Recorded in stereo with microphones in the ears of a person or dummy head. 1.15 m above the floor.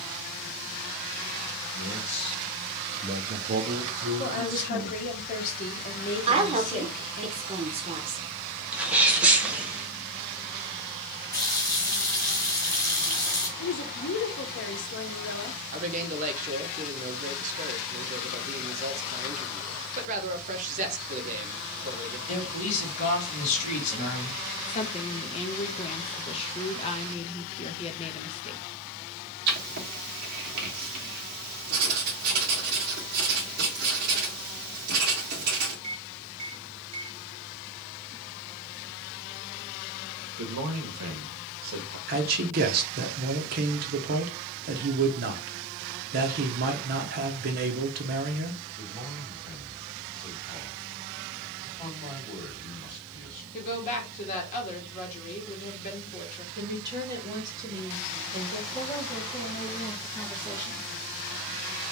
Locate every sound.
1.8 s a man speaking: 45° left (ahead or behind), 0.9 m; by 5.0 s 75° right (ahead or behind), 1.5 m
4.2 s a woman speaking: 50° left (ahead or behind), 1.3 m
6.3 s a woman speaking: 25° right (ahead or behind), 0.7 m
8.7 s a sneeze: 10° right (ahead or behind), 1.0 m
11.3 s a running tap: 15° left (ahead or behind), 1.0 m
13.6 s a woman speaking: 60° left (ahead or behind), 0.8 m
15.7 s a man speaking: 40° right (ahead or behind), 1.0 m
22.3 s a man speaking: 40° left (ahead or behind), 1.6 m
24.6 s a woman speaking: 35° left (ahead or behind), 0.6 m
29.5 s writing: 55° right (ahead or behind), 1.4 m
35.8 s a microwave: 30° right (ahead or behind), 0.7 m
40.4 s a man speaking: 75° right (ahead or behind), 1.2 m
42.1 s a man speaking: 50° right (ahead or behind), 0.9 m
48.8 s a man speaking: 20° right (ahead or behind), 2 m
53.5 s a woman speaking: 45° left (ahead or behind), 1.4 m
56.5 s a woman speaking: 20° right (ahead or behind), 1.9 m
58.7 s a woman speaking: 10° left (ahead or behind), 1.1 m